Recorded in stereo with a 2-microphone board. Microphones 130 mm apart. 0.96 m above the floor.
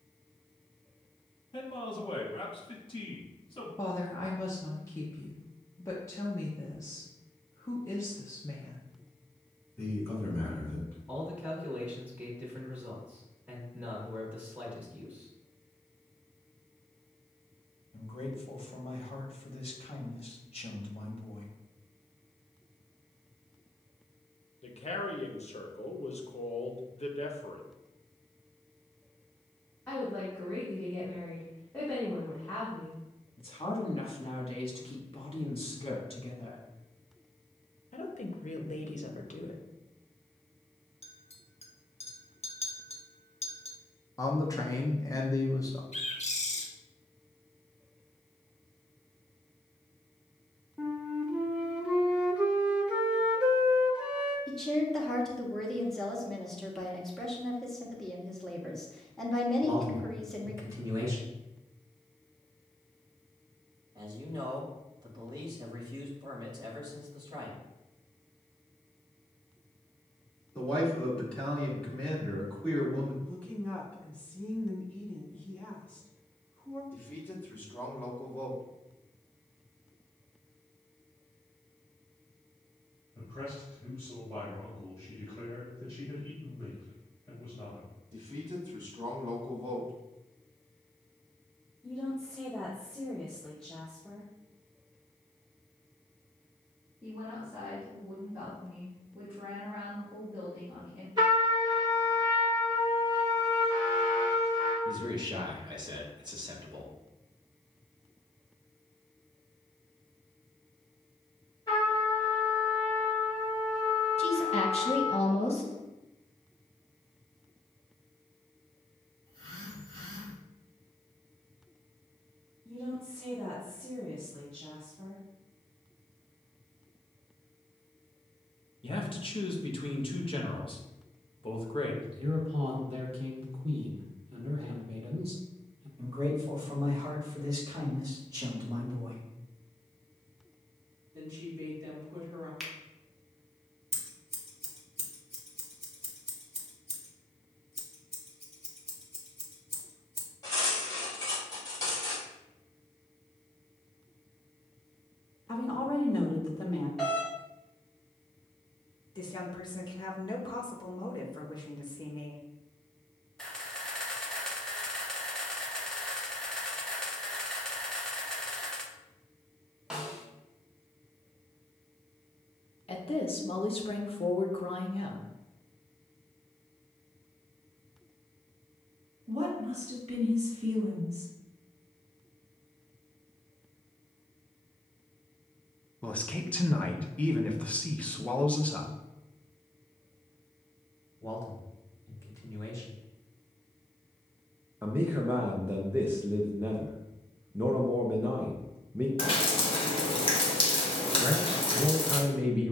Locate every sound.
1.5 s a man speaking: 40° left (ahead or behind), 1.4 m
3.8 s a woman speaking: 25° left (ahead or behind), 0.6 m
9.8 s a man speaking: 20° left (ahead or behind), 1.6 m
11.1 s a man speaking: 10° right (ahead or behind), 1.1 m
17.9 s a man speaking: 45° left (ahead or behind), 1.0 m
24.6 s a man speaking: 55° left (ahead or behind), 0.7 m
29.9 s a woman speaking: 15° left (ahead or behind), 1.3 m
33.4 s a woman speaking: 45° left (ahead or behind), 1.3 m
37.9 s a woman speaking: 65° left (ahead or behind), 0.7 m
41.0 s a clink: 50° left (ahead or behind), 0.6 m
44.2 s a man speaking: 25° left (ahead or behind), 0.5 m
45.9 s a bird: 60° left (ahead or behind), 0.8 m
50.8 s a flute: 10° right (ahead or behind), 0.6 m
54.5 s a woman speaking: 5° left (ahead or behind), 1.0 m
59.6 s a man speaking: 25° right (ahead or behind), 2.0 m
64.0 s a man speaking: 35° right (ahead or behind), 1.5 m
70.5 s a man speaking: 10° left (ahead or behind), 2 m
73.2 s a woman speaking: 10° left (ahead or behind), 1.6 m
76.9 s a man speaking: 15° left (ahead or behind), 1.1 m
83.2 s a man speaking: 20° left (ahead or behind), 1.9 m
88.1 s a man speaking: 35° right (ahead or behind), 1.3 m
91.8 s a woman speaking: centre (ahead or behind), 2 m
97.0 s a woman speaking: 15° right (ahead or behind), 1.6 m
101.2 s a trumpet: 30° right (ahead or behind), 1.4 m
104.8 s a man speaking: 35° right (ahead or behind), 1.0 m
111.7 s a trumpet: 35° left (ahead or behind), 1.5 m
114.2 s a woman speaking: 55° left (ahead or behind), 0.9 m
119.3 s a phone buzzing: 30° left (ahead or behind), 2 m
122.7 s a woman speaking: 5° left (ahead or behind), 1.7 m
128.8 s a man speaking: 45° left (ahead or behind), 0.9 m
132.0 s a man speaking: 50° right (ahead or behind), 1.1 m
136.0 s a man speaking: 30° right (ahead or behind), 1.5 m
141.1 s a woman speaking: 25° right (ahead or behind), 1.9 m
142.6 s a finger snap: centre (ahead or behind), 0.8 m
143.9 s scissors: 60° right (ahead or behind), 1.3 m
150.4 s cutlery clinking: 30° left (ahead or behind), 1.6 m
155.5 s a woman speaking: 30° left (ahead or behind), 1.1 m
157.0 s a doorbell: centre (ahead or behind), 1.9 m
159.2 s a woman speaking: 35° left (ahead or behind), 0.9 m
163.4 s a camera shutter: 5° left (ahead or behind), 0.6 m
169.9 s a snare drum: 5° right (ahead or behind), 0.9 m
172.9 s a woman speaking: 45° left (ahead or behind), 0.8 m
179.3 s a woman speaking: 55° right (ahead or behind), 1.4 m
186.0 s a man speaking: 10° left (ahead or behind), 0.5 m
191.2 s a man speaking: 25° left (ahead or behind), 1.1 m
194.8 s a man speaking: 15° right (ahead or behind), 0.5 m
199.2 s dripping: 45° left (ahead or behind), 0.9 m
201.2 s a man speaking: 10° right (ahead or behind), 0.7 m